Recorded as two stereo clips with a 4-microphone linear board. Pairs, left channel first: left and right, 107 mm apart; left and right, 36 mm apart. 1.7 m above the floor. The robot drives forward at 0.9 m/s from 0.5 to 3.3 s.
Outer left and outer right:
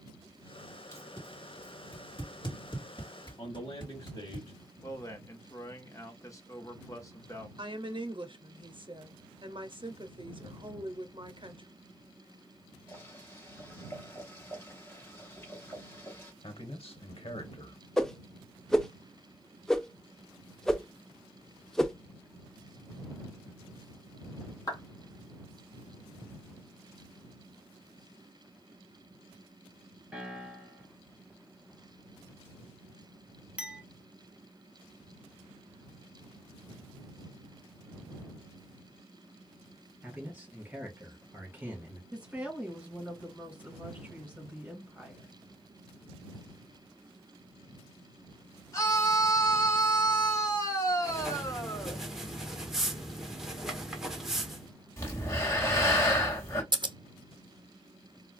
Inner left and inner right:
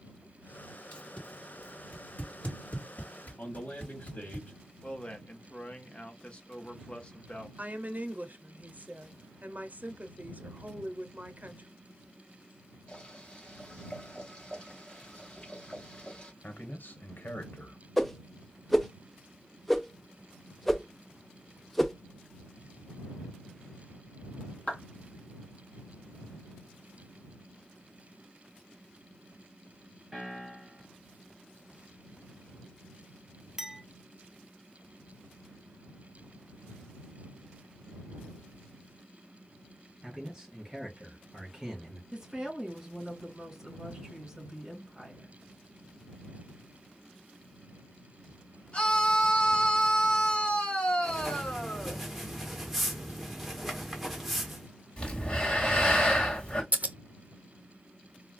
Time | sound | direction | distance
0.9 | tape being pulled | 25° left (ahead or behind) | 2.5 m
3.4 | a man speaking | 45° left (ahead or behind) | 0.9 m
4.8 | a man speaking | 30° left (ahead or behind) | 1.1 m
7.6 | a woman speaking | 50° right (ahead or behind) | 0.8 m
12.9 | boiling | 25° left (ahead or behind) | 2.5 m
16.4 | a man speaking | 65° left (ahead or behind) | 1.2 m
18.0 | a whoosh | 5° left (ahead or behind) | 0.5 m
24.7 | a clap | 30° left (ahead or behind) | 2.5 m
30.1 | a piano | 10° right (ahead or behind) | 3 m
33.6 | a clink | 10° right (ahead or behind) | 0.6 m
40.0 | a man speaking | 10° right (ahead or behind) | 2.5 m
42.1 | a woman speaking | 10° right (ahead or behind) | 2.5 m
48.7 | a scream | 30° left (ahead or behind) | 2 m
51.0 | writing | 5° right (ahead or behind) | 1.3 m
55.0 | breathing | 25° left (ahead or behind) | 1.7 m
56.7 | scissors | 45° right (ahead or behind) | 0.6 m